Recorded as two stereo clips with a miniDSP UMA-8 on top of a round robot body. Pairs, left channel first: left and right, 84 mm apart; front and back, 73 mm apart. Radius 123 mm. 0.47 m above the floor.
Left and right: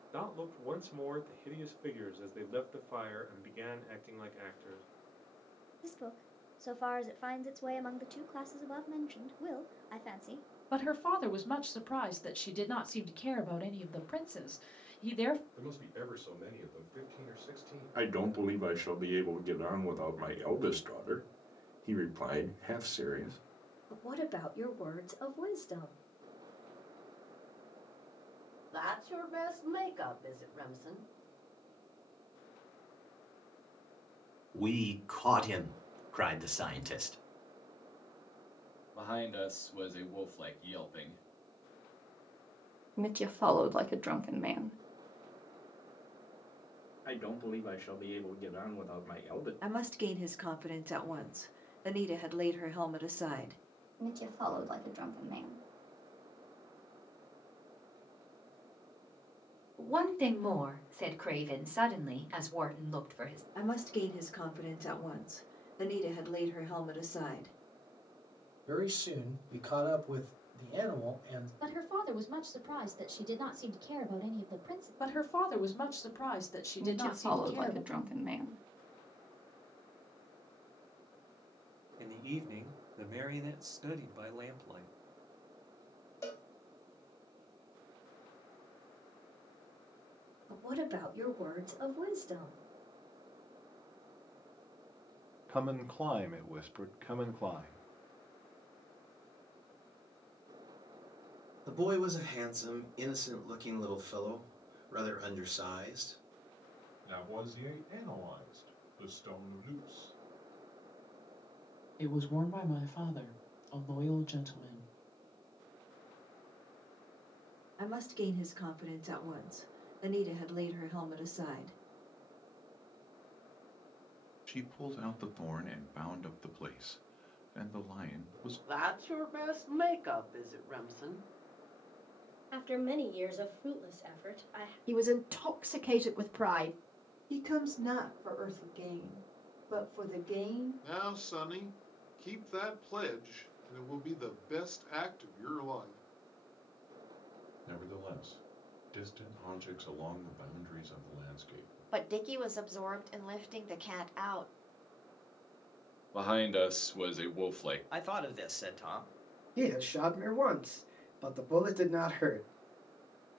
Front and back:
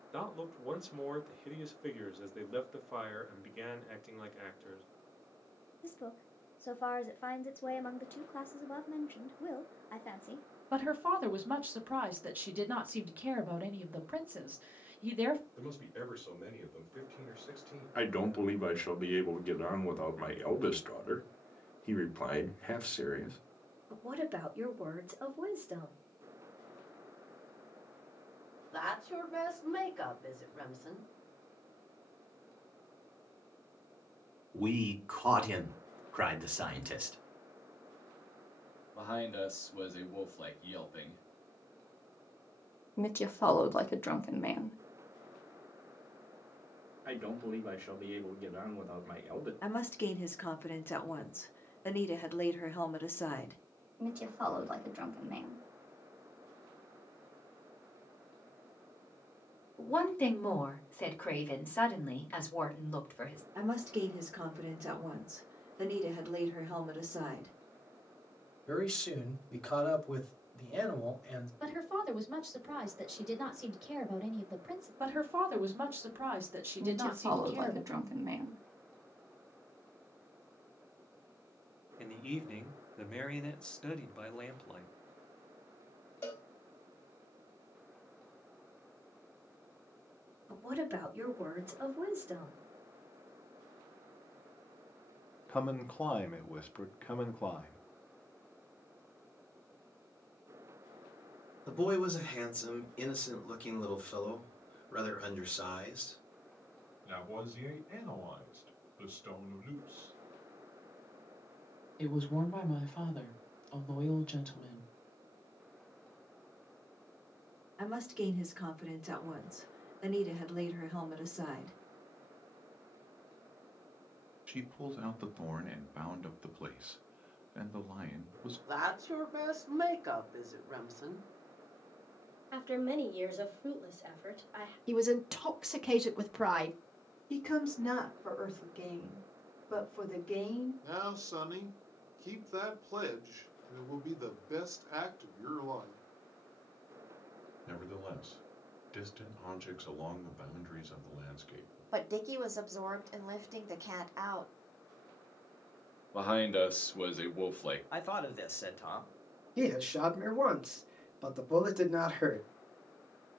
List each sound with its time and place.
0.1 s a man speaking: 105° right, 1.0 m
5.8 s a woman speaking: 15° left, 0.7 m
10.7 s a woman speaking: 150° left, 1.0 m
15.6 s a man speaking: 80° right, 1.8 m
17.9 s a man speaking: 70° right, 1.1 m
23.9 s a woman speaking: 120° left, 1.1 m
28.7 s a woman speaking: 85° right, 2.5 m
34.5 s a man speaking: 150° right, 1.4 m
39.0 s a man speaking: 40° left, 1.7 m
43.0 s a woman speaking: 35° right, 0.9 m
47.0 s a man speaking: 120° left, 1.3 m
49.6 s a woman speaking: 35° right, 0.9 m
54.0 s a woman speaking: 110° right, 3 m
59.8 s a woman speaking: 40° right, 1.4 m
63.5 s a woman speaking: 125° left, 1.3 m
68.7 s a man speaking: 85° right, 2.5 m
71.6 s a woman speaking: 100° right, 3 m
75.0 s a woman speaking: 130° left, 1.1 m
76.8 s a woman speaking: 160° right, 1.4 m
82.0 s a man speaking: 75° right, 0.9 m
86.2 s a cowbell: 50° left, 1.5 m
90.5 s a woman speaking: 120° right, 3 m
95.5 s a man speaking: 45° right, 0.8 m
101.7 s a man speaking: 75° right, 2.5 m
107.0 s a man speaking: 115° right, 3.5 m
112.0 s a woman speaking: 65° left, 1.5 m
117.8 s a woman speaking: 100° right, 2.5 m
124.5 s a man speaking: 150° left, 0.8 m
128.7 s a woman speaking: 155° right, 1.0 m
132.5 s a woman speaking: 135° right, 1.7 m
134.9 s a woman speaking: 110° right, 0.9 m
137.3 s a woman speaking: 75° right, 2 m
140.8 s a man speaking: 165° left, 1.0 m
147.7 s a man speaking: 85° right, 3 m
151.9 s a woman speaking: 160° right, 0.9 m
156.1 s a man speaking: 25° left, 0.8 m
157.9 s a man speaking: 5° right, 0.9 m
159.6 s a man speaking: 125° right, 1.3 m